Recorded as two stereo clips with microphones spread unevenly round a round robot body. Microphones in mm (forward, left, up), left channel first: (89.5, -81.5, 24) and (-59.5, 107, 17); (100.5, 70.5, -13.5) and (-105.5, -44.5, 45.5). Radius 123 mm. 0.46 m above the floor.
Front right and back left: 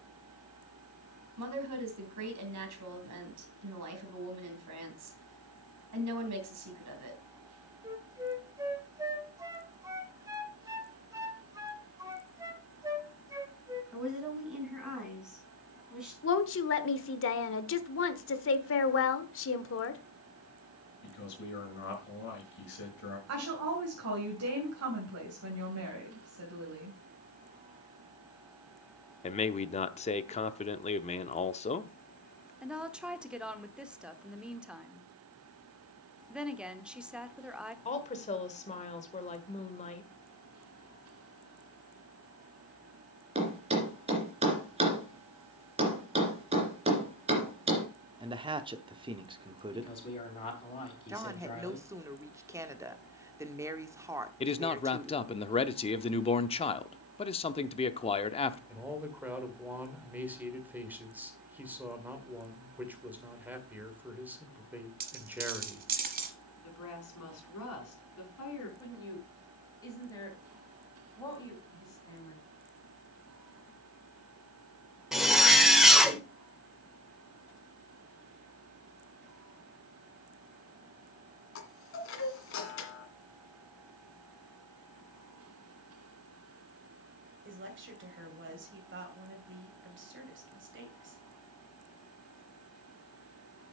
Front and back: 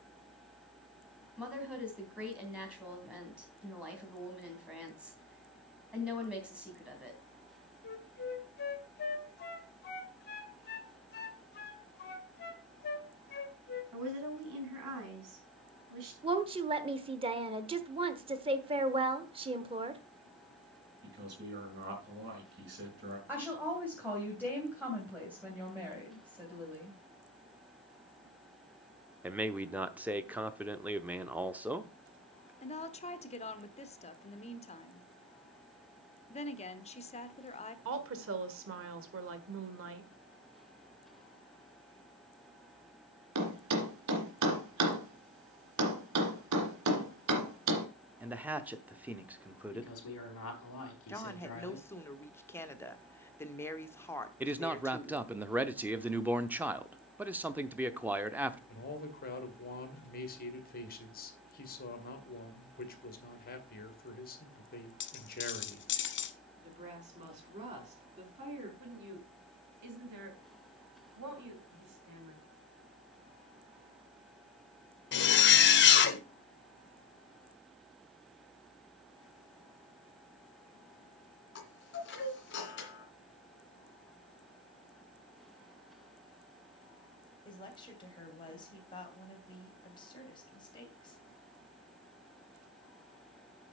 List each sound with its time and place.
1.4 s a woman speaking: 120° left, 3 m
7.8 s a flute: 55° left, 1.9 m
13.9 s a woman speaking: 145° right, 5 m
16.2 s a woman speaking: 75° right, 1.2 m
21.0 s a man speaking: 100° right, 5.5 m
23.3 s a woman speaking: 120° left, 3 m
29.2 s a man speaking: 45° right, 0.7 m
32.6 s a woman speaking: 45° left, 1.0 m
37.9 s a woman speaking: 110° right, 1.7 m
43.4 s a thud: 165° right, 2.5 m
48.2 s a man speaking: 100° left, 0.8 m
49.7 s a man speaking: 15° left, 4 m
51.1 s a woman speaking: 65° left, 1.0 m
54.4 s a man speaking: 40° right, 0.7 m
58.7 s a man speaking: 50° left, 2.0 m
65.0 s a dropped coin: 75° left, 1.3 m
66.6 s a woman speaking: 85° right, 4.5 m
68.8 s a woman speaking: 130° right, 4 m
75.1 s a zipper: 40° left, 1.3 m
81.5 s a chime: 15° right, 2 m
87.5 s a woman speaking: 95° left, 3 m